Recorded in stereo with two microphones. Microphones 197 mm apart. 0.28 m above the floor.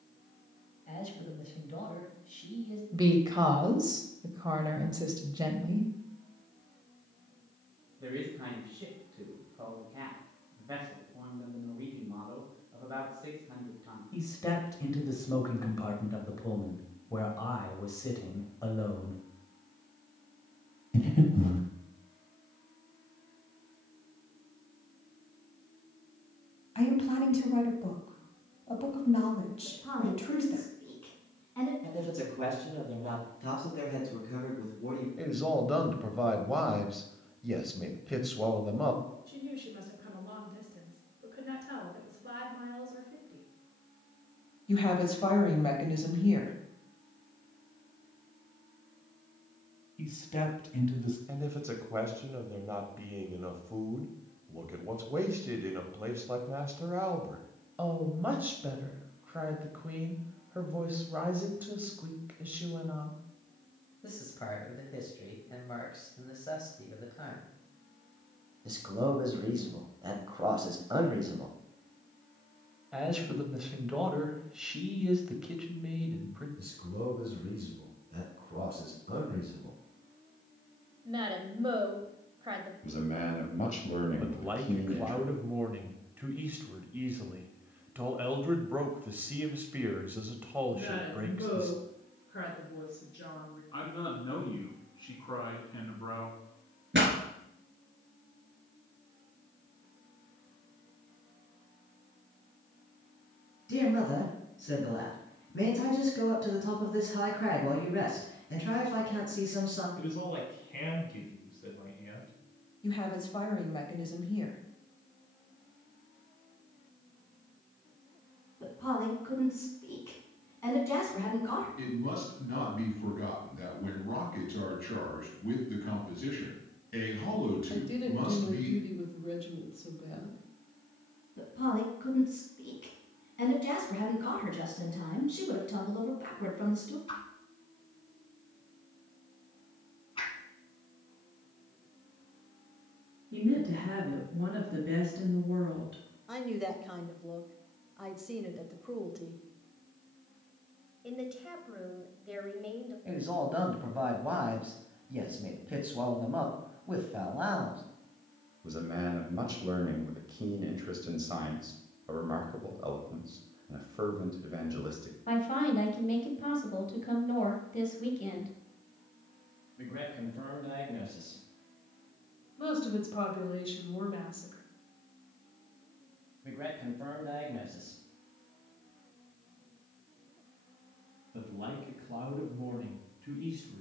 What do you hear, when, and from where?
0.9 s a man speaking: 40° left (ahead or behind), 1.5 m
2.9 s a woman speaking: 20° right (ahead or behind), 0.9 m
8.0 s a man speaking: 20° right (ahead or behind), 1.6 m
14.1 s a man speaking: 15° left (ahead or behind), 1.3 m
20.9 s breathing: 45° left (ahead or behind), 1.1 m
26.8 s a woman speaking: 30° left (ahead or behind), 1.3 m
29.6 s a woman speaking: 10° left (ahead or behind), 3 m
31.8 s a man speaking: 35° right (ahead or behind), 2.5 m
33.4 s a man speaking: 55° left (ahead or behind), 2.5 m
35.2 s a man speaking: centre (ahead or behind), 1.0 m
39.3 s a woman speaking: 55° right (ahead or behind), 2.5 m
44.7 s a woman speaking: 25° left (ahead or behind), 1.2 m
50.0 s a man speaking: 40° left (ahead or behind), 1.2 m
51.3 s a man speaking: 15° right (ahead or behind), 1.0 m
57.8 s a woman speaking: 10° right (ahead or behind), 1.0 m
64.0 s a man speaking: 20° left (ahead or behind), 1.3 m
68.7 s a man speaking: 20° right (ahead or behind), 1.0 m
72.9 s a man speaking: 5° right (ahead or behind), 1.1 m
76.6 s a man speaking: 55° right (ahead or behind), 3.5 m
81.0 s a woman speaking: 25° right (ahead or behind), 1.0 m
82.8 s a man speaking: 35° left (ahead or behind), 1.3 m
84.2 s a man speaking: 10° right (ahead or behind), 0.9 m
90.7 s a woman speaking: 65° left (ahead or behind), 3 m
93.7 s a man speaking: 20° left (ahead or behind), 2.5 m
96.9 s a pop: 70° right (ahead or behind), 1.6 m
103.7 s a man speaking: 70° left (ahead or behind), 3 m
110.0 s a man speaking: 50° left (ahead or behind), 2.5 m
112.8 s a woman speaking: 25° left (ahead or behind), 1.1 m
118.6 s a woman speaking: 15° left (ahead or behind), 3 m
121.8 s a man speaking: 50° left (ahead or behind), 2 m
127.7 s a woman speaking: 30° left (ahead or behind), 1.2 m
131.4 s a woman speaking: 65° left (ahead or behind), 2 m
137.1 s a whoosh: 25° left (ahead or behind), 1.3 m
143.3 s a woman speaking: 60° right (ahead or behind), 1.8 m
146.3 s a woman speaking: centre (ahead or behind), 0.9 m
151.0 s a woman speaking: 5° right (ahead or behind), 1.1 m
153.1 s a man speaking: 10° right (ahead or behind), 1.3 m
158.6 s a man speaking: 20° right (ahead or behind), 1.1 m
165.3 s a woman speaking: 40° left (ahead or behind), 1.1 m
169.8 s a man speaking: 55° left (ahead or behind), 3 m
172.6 s a woman speaking: 25° left (ahead or behind), 1.2 m
176.4 s a man speaking: 15° right (ahead or behind), 1.2 m
181.3 s a man speaking: 50° right (ahead or behind), 1.5 m